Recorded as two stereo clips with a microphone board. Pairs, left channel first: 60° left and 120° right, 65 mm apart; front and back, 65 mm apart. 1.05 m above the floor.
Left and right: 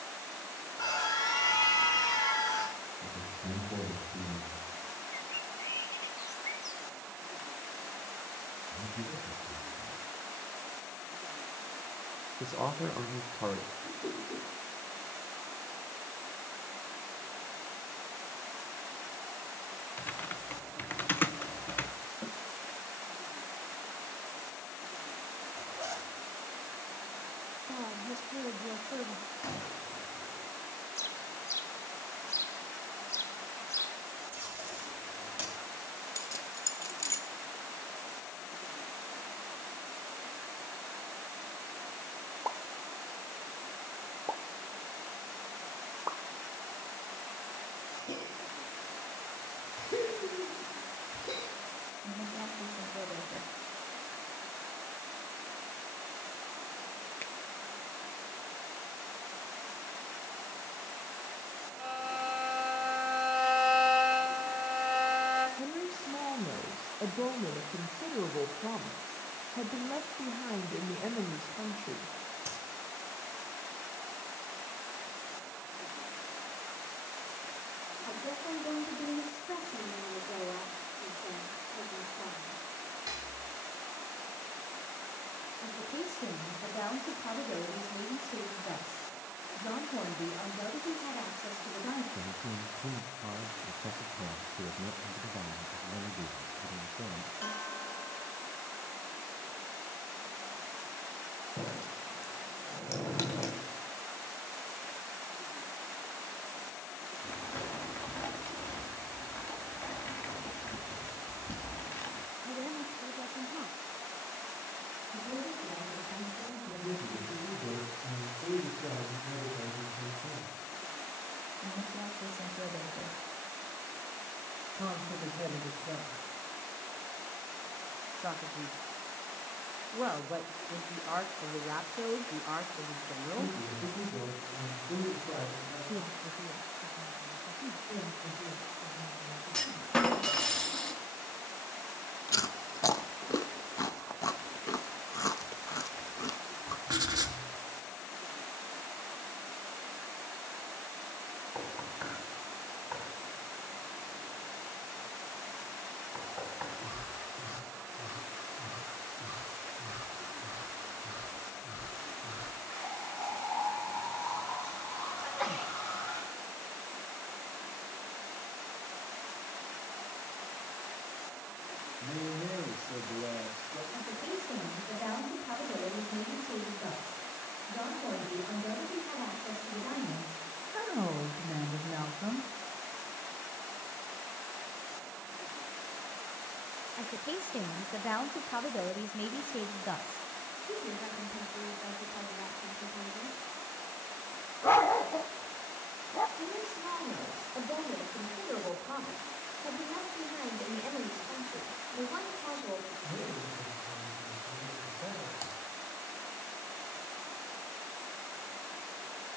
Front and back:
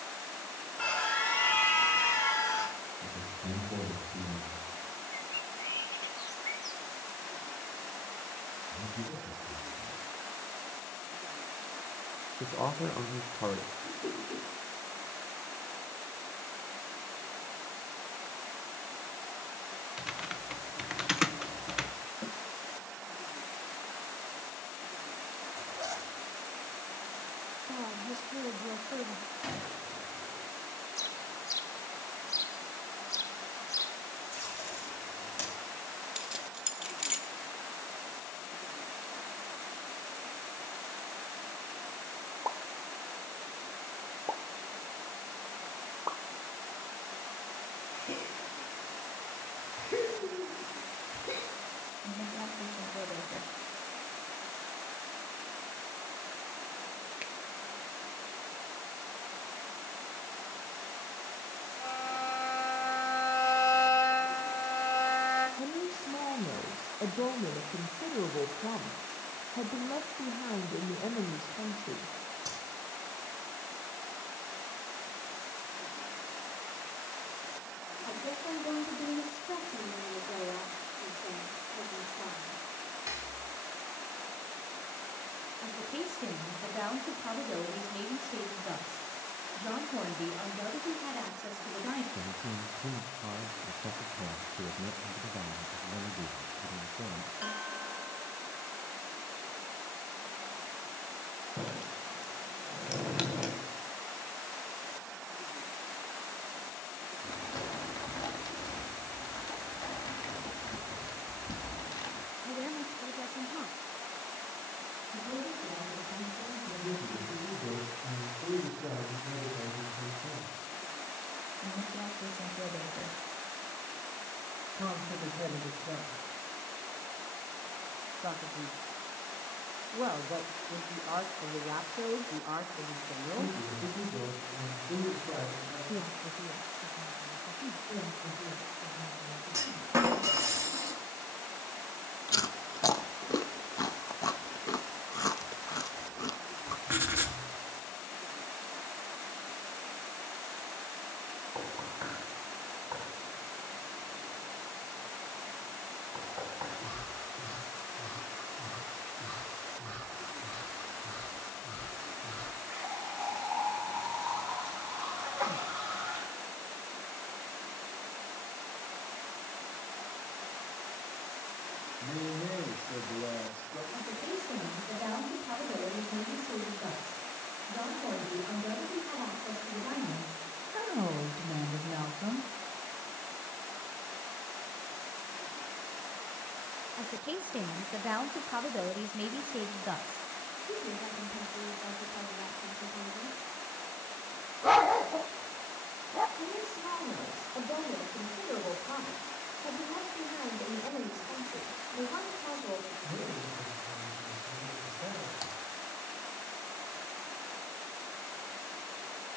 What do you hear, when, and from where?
0.8 s a scream: 75° left, 4.5 m; by 2.8 s 35° left, 4.5 m
3.0 s a man speaking: 155° left, 7 m
5.1 s a bird: 25° left, 0.6 m
8.7 s a man speaking: straight ahead, 6.5 m
12.4 s a man speaking: 30° right, 0.8 m
13.8 s a whoosh: 5° left, 4 m
20.0 s typing on a keyboard: 100° left, 0.8 m
22.2 s a snare drum: 5° right, 2 m
25.6 s a zipper: 160° right, 1.8 m
27.7 s a woman speaking: 160° right, 1.0 m
29.4 s a gunshot: 95° left, 3 m
31.0 s a bird: 25° left, 0.7 m
34.3 s tape being pulled: 60° right, 4.5 m
36.1 s keys jangling: 100° left, 1.1 m
42.5 s a pop: 155° right, 0.9 m
47.9 s a gasp: 50° left, 3 m
52.0 s a woman speaking: 65° right, 1.7 m
57.2 s a finger snap: 115° left, 0.9 m
61.8 s a violin: 40° right, 2.5 m
65.6 s a woman speaking: 20° right, 0.7 m
72.5 s a dropped coin: 170° right, 3 m
78.0 s a woman speaking: 20° left, 3 m
83.1 s cutlery clinking: 140° right, 1.7 m
85.6 s a woman speaking: 95° left, 1.6 m
92.2 s a man speaking: 150° right, 0.7 m
97.4 s a bell: 115° left, 0.9 m
101.6 s dripping: 100° left, 2.5 m
107.2 s crumpling: 10° left, 2.5 m
112.4 s a woman speaking: 95° right, 0.6 m
115.1 s a woman speaking: 150° left, 8 m
116.8 s a man speaking: 115° left, 8 m
121.6 s a woman speaking: 80° right, 1.6 m
124.8 s a man speaking: 170° right, 1.7 m
128.2 s a man speaking: 175° left, 1.0 m
133.4 s a man speaking: 105° left, 7.5 m
135.9 s a woman speaking: 70° right, 0.7 m
137.9 s a woman speaking: 50° left, 4.5 m
139.5 s a clunk: 140° left, 1.7 m
142.3 s chewing: 30° left, 0.6 m
146.9 s writing: 125° right, 1.3 m
151.6 s knocking: 170° left, 6.5 m
156.8 s breathing: 65° right, 5 m
162.7 s a running tap: 115° left, 8 m
165.2 s a sneeze: 150° left, 1.1 m
172.0 s a man speaking: 65° right, 2.5 m
173.9 s a woman speaking: 125° left, 4 m
180.7 s a woman speaking: 175° right, 1.3 m
187.0 s a woman speaking: 115° left, 0.8 m
190.7 s a woman speaking: 10° left, 3.5 m
194.6 s a dog barking: 90° left, 0.8 m
196.4 s a woman speaking: 45° right, 3.5 m
203.0 s a man speaking: 175° left, 5.5 m
205.4 s typing on a keyboard: 15° left, 1.2 m